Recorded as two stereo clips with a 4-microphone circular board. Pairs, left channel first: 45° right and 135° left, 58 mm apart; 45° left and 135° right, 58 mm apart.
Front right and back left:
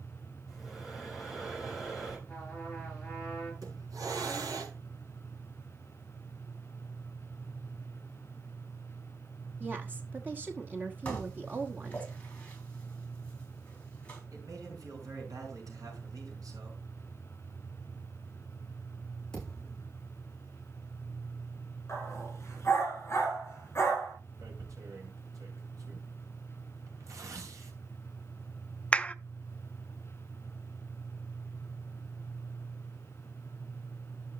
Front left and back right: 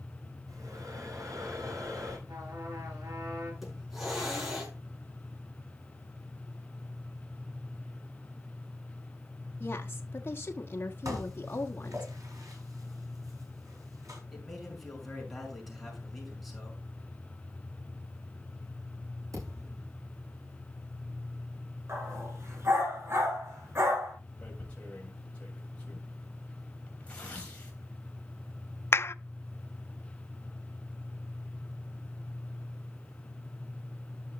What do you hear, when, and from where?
0.5 s breathing: 140° right, 4.5 m
2.3 s a trumpet: 115° right, 9 m
3.6 s a hiss: 135° left, 5 m
9.6 s a woman speaking: 85° left, 1.4 m
11.1 s dishes clattering: 115° right, 4 m
14.3 s a man speaking: 135° left, 6 m
19.3 s a thud: 125° right, 8 m
21.9 s a dog barking: 95° right, 8 m
24.4 s tearing paper: 115° left, 3.5 m
28.9 s a clap: 15° left, 0.5 m